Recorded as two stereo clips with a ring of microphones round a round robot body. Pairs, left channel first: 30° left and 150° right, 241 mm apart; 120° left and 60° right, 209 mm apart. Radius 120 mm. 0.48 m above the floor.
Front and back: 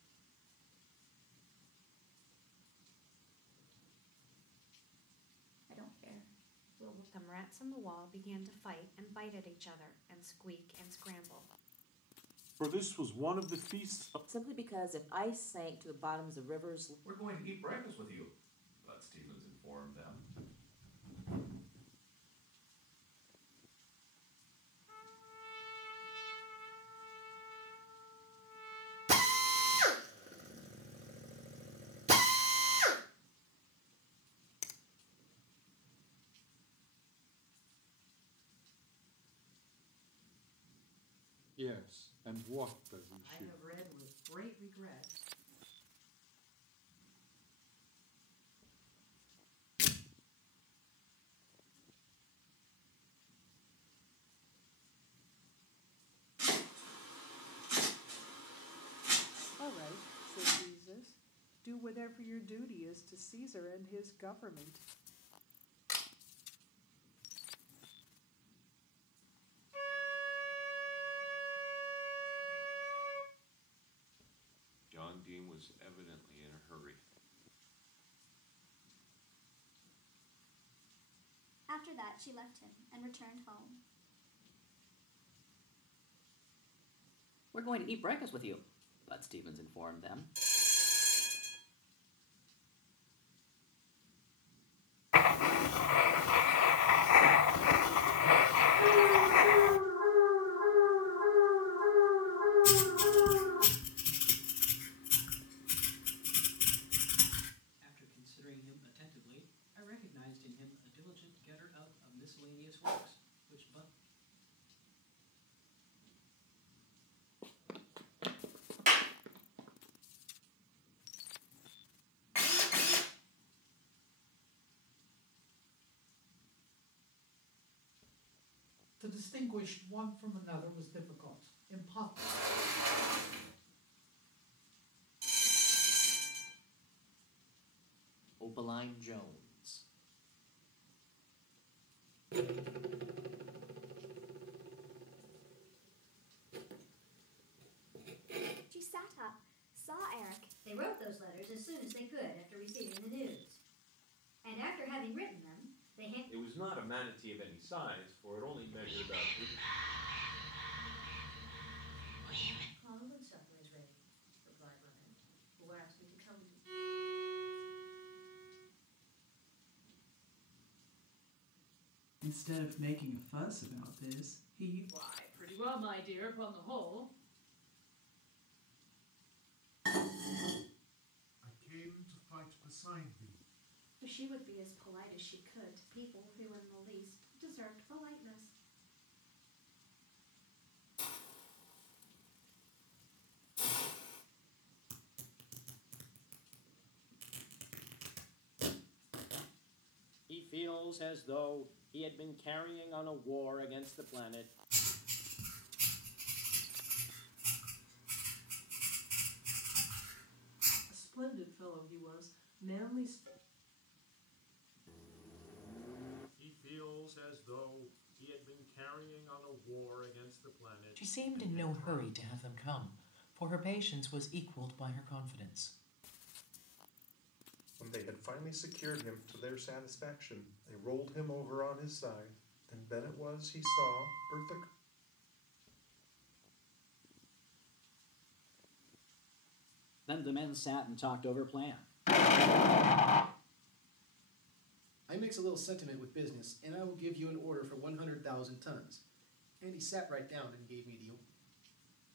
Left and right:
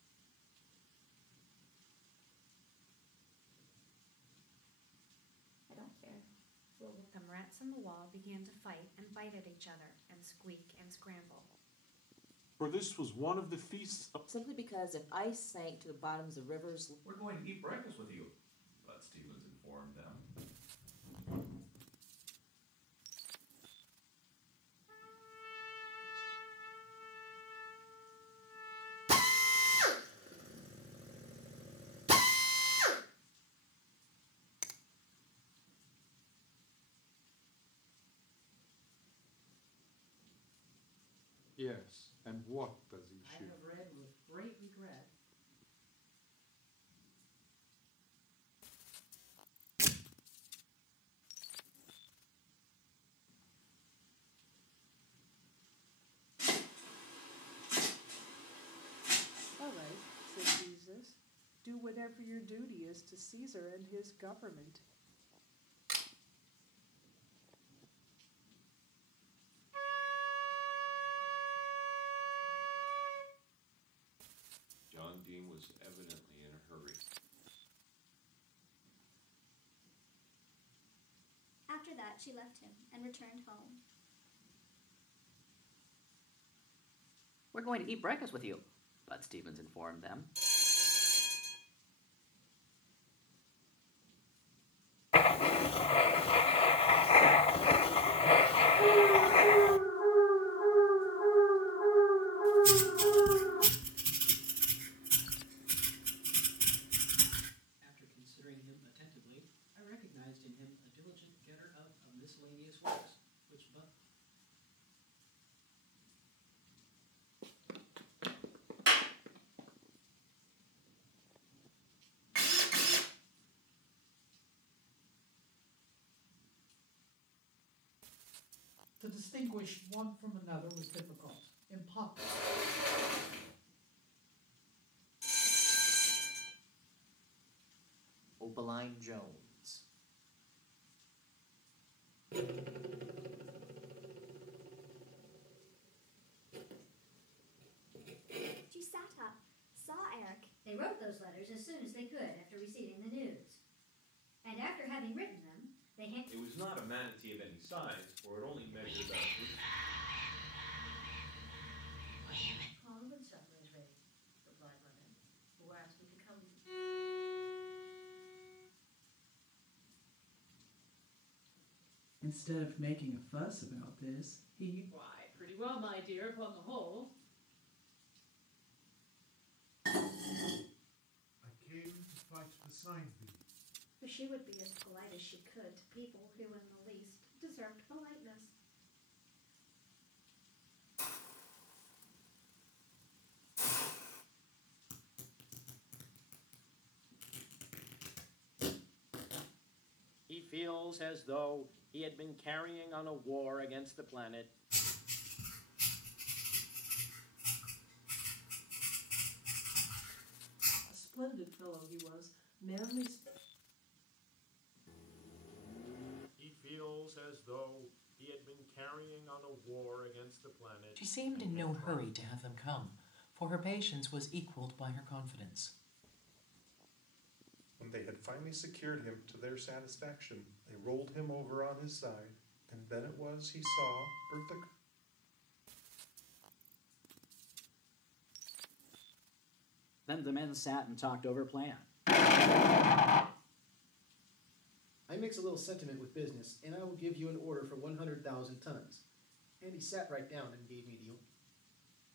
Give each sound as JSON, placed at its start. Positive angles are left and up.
{"t": 5.7, "sound": "a woman speaking", "azimuth_deg": -130, "distance_m": 1.0}
{"t": 7.1, "sound": "a woman speaking", "azimuth_deg": -60, "distance_m": 1.4}
{"t": 12.6, "sound": "a man speaking", "azimuth_deg": 155, "distance_m": 0.7}
{"t": 14.3, "sound": "a woman speaking", "azimuth_deg": 145, "distance_m": 0.8}
{"t": 17.1, "sound": "a man speaking", "azimuth_deg": -110, "distance_m": 2.5}
{"t": 19.2, "sound": "breathing", "azimuth_deg": -155, "distance_m": 4.5}
{"t": 24.9, "sound": "a trumpet", "azimuth_deg": -120, "distance_m": 3.0}
{"t": 29.1, "sound": "a drill", "azimuth_deg": -105, "distance_m": 1.5}
{"t": 34.6, "sound": "a finger snap", "azimuth_deg": 20, "distance_m": 0.6}
{"t": 41.6, "sound": "a man speaking", "azimuth_deg": -160, "distance_m": 0.8}
{"t": 43.2, "sound": "a man speaking", "azimuth_deg": -110, "distance_m": 3.5}
{"t": 49.8, "sound": "tearing paper", "azimuth_deg": 10, "distance_m": 0.6}
{"t": 56.4, "sound": "chopping", "azimuth_deg": -135, "distance_m": 4.0}
{"t": 59.6, "sound": "a woman speaking", "azimuth_deg": -30, "distance_m": 0.7}
{"t": 65.9, "sound": "a camera shutter", "azimuth_deg": -45, "distance_m": 1.6}
{"t": 69.7, "sound": "a flute", "azimuth_deg": -70, "distance_m": 1.9}
{"t": 74.9, "sound": "a man speaking", "azimuth_deg": -65, "distance_m": 1.2}
{"t": 81.7, "sound": "a woman speaking", "azimuth_deg": 145, "distance_m": 1.4}
{"t": 87.5, "sound": "a man speaking", "azimuth_deg": 40, "distance_m": 0.7}
{"t": 90.3, "sound": "a bell", "azimuth_deg": -110, "distance_m": 1.7}
{"t": 95.1, "sound": "writing", "azimuth_deg": 55, "distance_m": 0.5}
{"t": 98.8, "sound": "an alarm", "azimuth_deg": 170, "distance_m": 2.5}
{"t": 102.6, "sound": "writing", "azimuth_deg": -20, "distance_m": 1.1}
{"t": 107.8, "sound": "a man speaking", "azimuth_deg": -110, "distance_m": 3.0}
{"t": 112.8, "sound": "a whoosh", "azimuth_deg": -125, "distance_m": 3.5}
{"t": 117.4, "sound": "running footsteps", "azimuth_deg": -50, "distance_m": 0.7}
{"t": 118.9, "sound": "a clap", "azimuth_deg": -95, "distance_m": 2.5}
{"t": 122.3, "sound": "a drill", "azimuth_deg": -50, "distance_m": 2.0}
{"t": 129.0, "sound": "a man speaking", "azimuth_deg": -115, "distance_m": 2.0}
{"t": 132.2, "sound": "a sliding door", "azimuth_deg": -145, "distance_m": 2.0}
{"t": 135.2, "sound": "a bell", "azimuth_deg": -150, "distance_m": 3.5}
{"t": 138.4, "sound": "a man speaking", "azimuth_deg": -10, "distance_m": 0.9}
{"t": 142.3, "sound": "cutlery clinking", "azimuth_deg": -110, "distance_m": 0.8}
{"t": 148.7, "sound": "a woman speaking", "azimuth_deg": -105, "distance_m": 1.2}
{"t": 150.7, "sound": "a woman speaking", "azimuth_deg": -125, "distance_m": 4.5}
{"t": 156.3, "sound": "a man speaking", "azimuth_deg": -80, "distance_m": 1.9}
{"t": 158.5, "sound": "whispering", "azimuth_deg": -105, "distance_m": 1.3}
{"t": 162.8, "sound": "a woman speaking", "azimuth_deg": -140, "distance_m": 6.0}
{"t": 166.7, "sound": "a violin", "azimuth_deg": 175, "distance_m": 2.5}
{"t": 172.2, "sound": "a woman speaking", "azimuth_deg": -175, "distance_m": 4.0}
{"t": 174.9, "sound": "a woman speaking", "azimuth_deg": -160, "distance_m": 5.5}
{"t": 179.8, "sound": "dishes clattering", "azimuth_deg": -115, "distance_m": 3.0}
{"t": 181.4, "sound": "a man speaking", "azimuth_deg": -170, "distance_m": 5.5}
{"t": 184.0, "sound": "a woman speaking", "azimuth_deg": -140, "distance_m": 5.5}
{"t": 191.0, "sound": "a hiss", "azimuth_deg": 60, "distance_m": 0.9}
{"t": 194.9, "sound": "tearing paper", "azimuth_deg": 180, "distance_m": 1.7}
{"t": 200.3, "sound": "a man speaking", "azimuth_deg": 20, "distance_m": 0.8}
{"t": 204.7, "sound": "writing", "azimuth_deg": -145, "distance_m": 4.5}
{"t": 210.9, "sound": "a woman speaking", "azimuth_deg": -125, "distance_m": 4.0}
{"t": 213.3, "sound": "a cowbell", "azimuth_deg": -160, "distance_m": 2.5}
{"t": 214.9, "sound": "a microwave", "azimuth_deg": 105, "distance_m": 0.5}
{"t": 216.4, "sound": "a man speaking", "azimuth_deg": 30, "distance_m": 1.4}
{"t": 221.0, "sound": "a woman speaking", "azimuth_deg": 75, "distance_m": 0.9}
{"t": 227.8, "sound": "a man speaking", "azimuth_deg": -45, "distance_m": 1.7}
{"t": 233.7, "sound": "a piano", "azimuth_deg": -100, "distance_m": 0.9}
{"t": 240.1, "sound": "a man speaking", "azimuth_deg": 70, "distance_m": 0.7}
{"t": 242.1, "sound": "an explosion", "azimuth_deg": 80, "distance_m": 0.8}
{"t": 245.1, "sound": "a man speaking", "azimuth_deg": -140, "distance_m": 1.5}